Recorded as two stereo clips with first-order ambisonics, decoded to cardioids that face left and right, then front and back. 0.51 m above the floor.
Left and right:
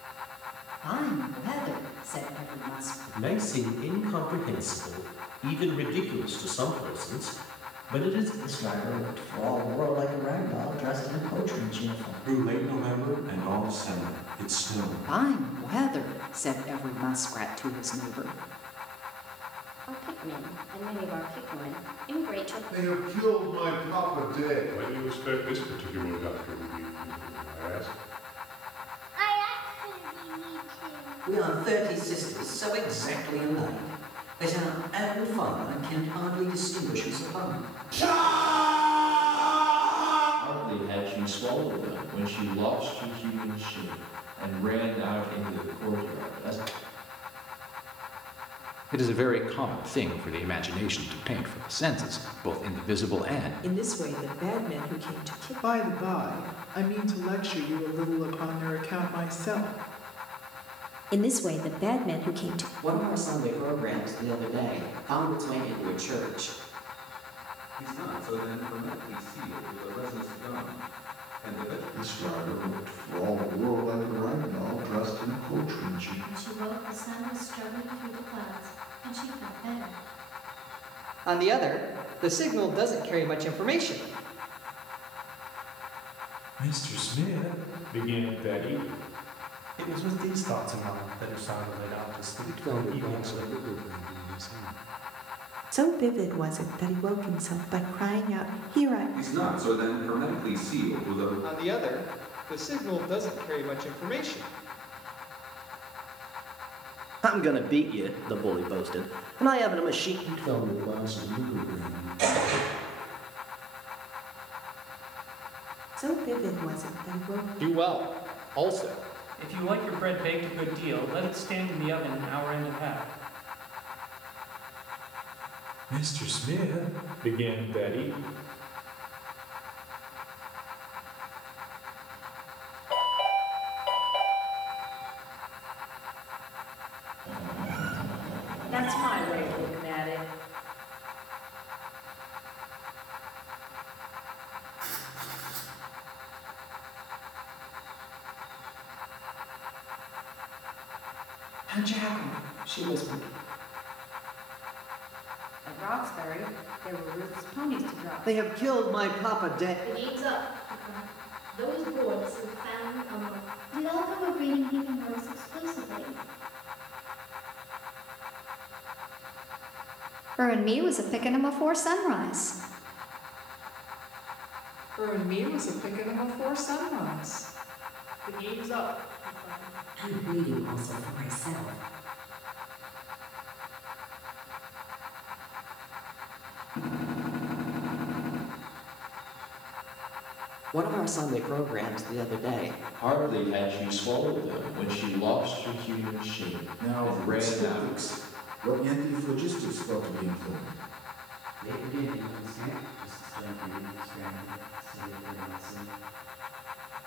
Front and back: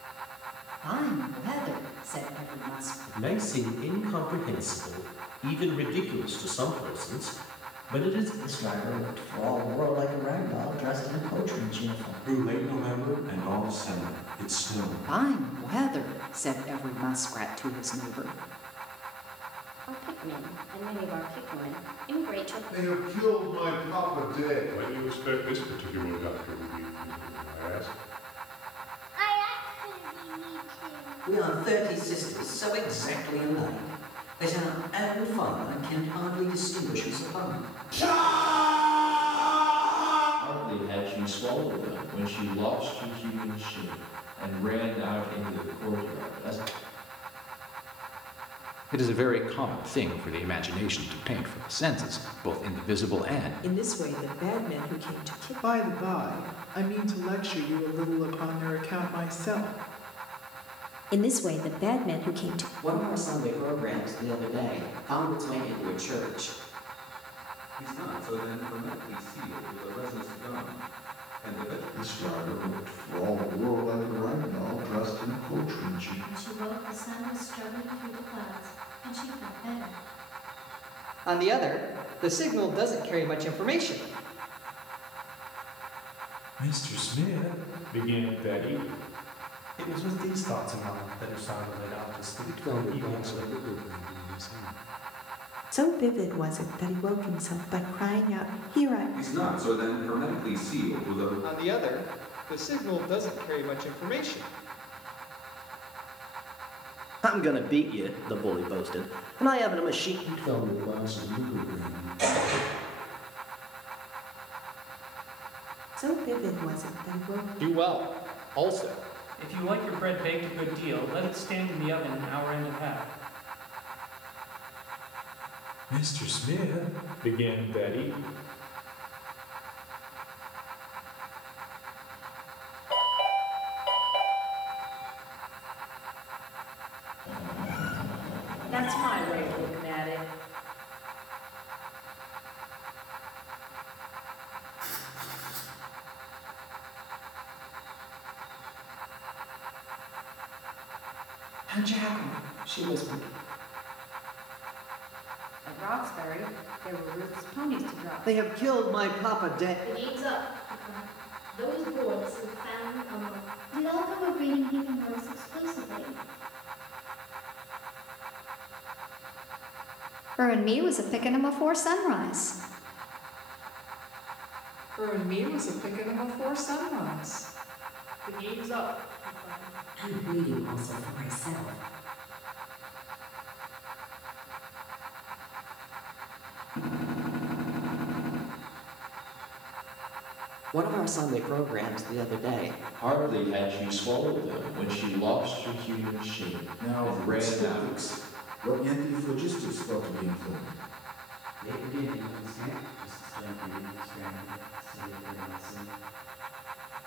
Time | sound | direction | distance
0.8 | a woman speaking | 115° left | 1.9 m
3.1 | a man speaking | 60° left | 2.5 m
8.4 | a man speaking | 45° left | 4 m
12.2 | a man speaking | 110° right | 4 m
15.1 | a woman speaking | 85° left | 0.8 m
19.9 | a woman speaking | 175° right | 1.3 m
22.7 | a man speaking | 65° right | 5 m
24.7 | a man speaking | 15° left | 2.5 m
29.2 | a child speaking | 140° right | 0.7 m
31.3 | a man speaking | 40° right | 3 m
37.9 | a scream | 60° right | 4 m
40.4 | a man speaking | 70° right | 4 m
46.7 | a microwave | 165° right | 1.1 m
48.9 | a man speaking | 45° left | 0.7 m
53.6 | a woman speaking | 10° left | 1.2 m
55.6 | a woman speaking | 60° left | 1.2 m
61.1 | a woman speaking | 20° left | 0.7 m
62.8 | a woman speaking | 100° right | 4.5 m
67.8 | a man speaking | 85° left | 2.5 m
71.9 | a man speaking | 80° right | 5 m
76.2 | a woman speaking | 70° right | 4 m
81.3 | a woman speaking | 125° right | 1.2 m
86.6 | a man speaking | 55° left | 3 m
89.8 | a man speaking | 90° right | 2.5 m
92.5 | a man speaking | 50° right | 1.0 m
95.7 | a woman speaking | 50° right | 1.0 m
99.2 | a man speaking | 75° right | 5 m
101.4 | a woman speaking | 20° left | 1.1 m
107.2 | a man speaking | 105° right | 0.7 m
110.2 | a man speaking | 55° right | 2.5 m
112.2 | tearing paper | 115° right | 4 m
116.0 | a woman speaking | 175° right | 1.4 m
117.6 | a man speaking | 150° right | 1.0 m
119.4 | a man speaking | 135° right | 2.0 m
125.9 | a man speaking | 30° right | 1.7 m
132.9 | a chime | 45° left | 3 m
137.2 | a squeak | 40° right | 0.9 m
138.7 | a woman speaking | 65° left | 1.5 m
144.8 | writing | 120° right | 3 m
151.7 | a woman speaking | 120° left | 2.5 m
155.7 | a woman speaking | 140° left | 1.3 m
158.3 | a man speaking | 160° right | 0.7 m
159.8 | a woman speaking | 75° right | 6 m
163.7 | a woman speaking | 105° left | 4 m
170.4 | a woman speaking | 5° left | 0.8 m
175.0 | a woman speaking | 100° left | 1.6 m
178.3 | a woman speaking | 105° left | 3 m
180.0 | a woman speaking | 60° right | 4 m
186.8 | a gunshot | 60° left | 4 m
190.7 | a woman speaking | 165° left | 1.1 m
193.0 | a man speaking | 100° left | 3 m
196.8 | a man speaking | 85° right | 5.5 m
201.6 | a man speaking | 85° right | 4 m